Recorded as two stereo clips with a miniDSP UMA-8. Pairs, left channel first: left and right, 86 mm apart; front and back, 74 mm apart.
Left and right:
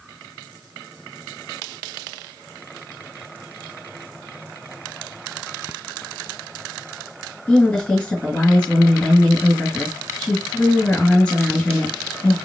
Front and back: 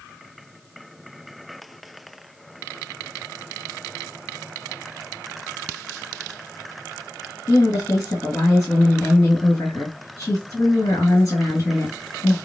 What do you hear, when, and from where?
7.5 s a woman speaking: 15° left, 2.5 m